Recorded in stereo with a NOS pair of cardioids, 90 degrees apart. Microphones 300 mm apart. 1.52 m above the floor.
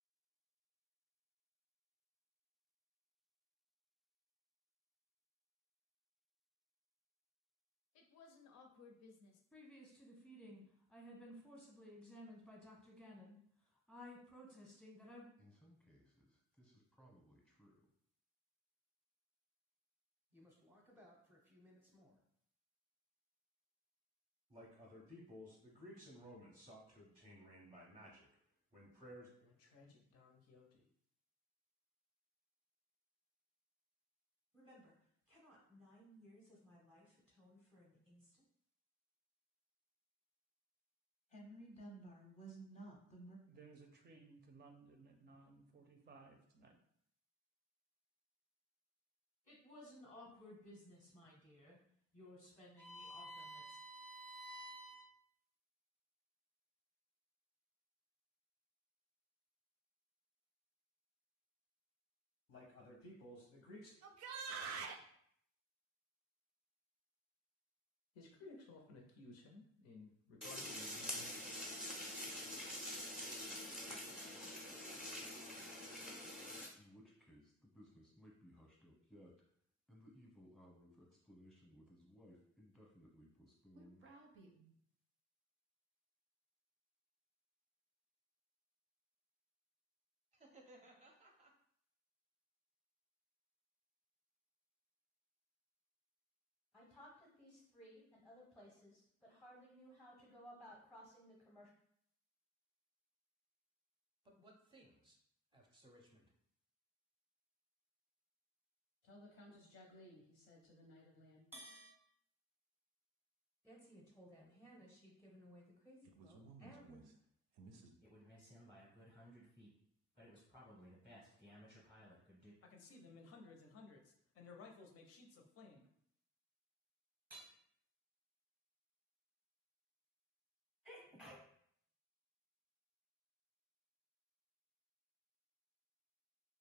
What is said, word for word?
It was an awkward business. Previous to the feeding, I had been forcibly examined by Doctor Gannon. I protesting that I... In some cases, this is probably true. You must walk about for a few minutes more. Like other peoples, the Greeks and Romans sought to obtain rain by magic, when prayers... A tragic Don Quixote. Remember, cannot nine years of my life atone for an instant? Henry Dunbar was not the murderer. There's a train to London at nine forty-five tonight. It was an awkward business, my dear. You're spending the autumn at... Like other peoples, the Greeks... Oh, God! His critics often accuse him in regard to... In which case, the business might be hushed up yet, and the evil hour of explanation with his wife indefinitely postponed. We're browbeaten. I talked at these three and other places, but hardly knew how to go about crossing the commercial... But what things? Asked Sir Richmond. Tell the Countess Jacqueline, he said to the Knight of Land. Betsy had told Aunt Hannah she'd given away the crazy It was a woman's and... voice, and Missus It would miss him by a good hundred feet. But it was probably the best the amateur pilot could do. I could see them in hundreds and hundreds, and their rifles made sheets of flame.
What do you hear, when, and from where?
8.0 s a woman speaking: 65° left, 0.6 m
9.5 s a woman speaking: 5° left, 0.9 m
15.4 s a man speaking: 5° left, 0.8 m
20.3 s a man speaking: 5° right, 0.7 m
24.5 s a man speaking: 15° right, 0.6 m
29.4 s a man speaking: 60° left, 0.6 m
34.5 s a woman speaking: 5° right, 0.7 m
41.3 s a woman speaking: 25° left, 0.7 m
43.5 s a woman speaking: 35° right, 0.5 m
49.5 s a woman speaking: 15° left, 0.7 m
52.8 s a violin: 5° left, 0.8 m
62.5 s a man speaking: 60° left, 0.7 m
64.0 s a shout: 60° right, 0.5 m
68.2 s a man speaking: 65° left, 0.5 m
70.4 s frying: 5° right, 0.5 m
76.8 s a man speaking: straight ahead, 0.9 m
83.8 s a woman speaking: 50° right, 0.6 m
90.3 s laughter: 25° right, 0.6 m
96.7 s a woman speaking: straight ahead, 0.7 m
104.2 s a man speaking: 15° right, 0.6 m
109.0 s a woman speaking: 50° left, 0.6 m
111.5 s a bell: 5° right, 0.7 m
113.7 s a woman speaking: 10° left, 0.7 m
116.0 s a man speaking: 70° right, 0.6 m
118.0 s a man speaking: 5° right, 0.8 m
122.6 s a man speaking: 55° left, 0.6 m
127.3 s hammering: 5° right, 0.7 m
130.8 s a sneeze: 5° right, 0.8 m